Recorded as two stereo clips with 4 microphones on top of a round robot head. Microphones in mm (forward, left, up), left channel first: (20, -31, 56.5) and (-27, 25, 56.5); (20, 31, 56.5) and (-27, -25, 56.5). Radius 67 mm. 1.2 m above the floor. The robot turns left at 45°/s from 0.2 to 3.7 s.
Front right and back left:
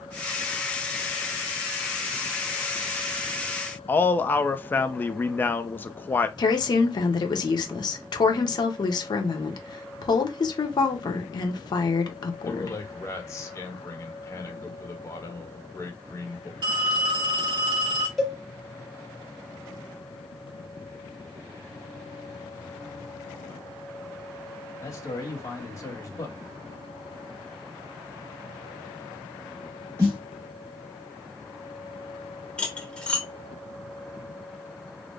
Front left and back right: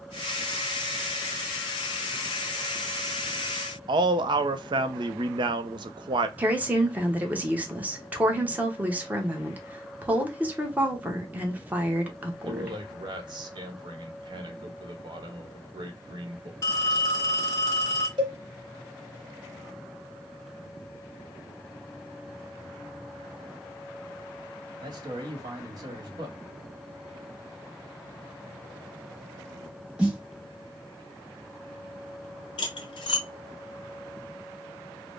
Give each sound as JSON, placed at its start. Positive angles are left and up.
{"t": 3.9, "sound": "a man speaking", "azimuth_deg": -115, "distance_m": 0.6}
{"t": 6.4, "sound": "a woman speaking", "azimuth_deg": -60, "distance_m": 1.1}
{"t": 12.4, "sound": "a man speaking", "azimuth_deg": -100, "distance_m": 1.2}
{"t": 16.6, "sound": "a phone ringing", "azimuth_deg": 105, "distance_m": 1.0}
{"t": 18.2, "sound": "a cowbell", "azimuth_deg": -140, "distance_m": 0.8}
{"t": 24.8, "sound": "a man speaking", "azimuth_deg": -95, "distance_m": 1.6}
{"t": 30.0, "sound": "a snare drum", "azimuth_deg": 160, "distance_m": 0.6}
{"t": 32.6, "sound": "cutlery clinking", "azimuth_deg": 30, "distance_m": 0.6}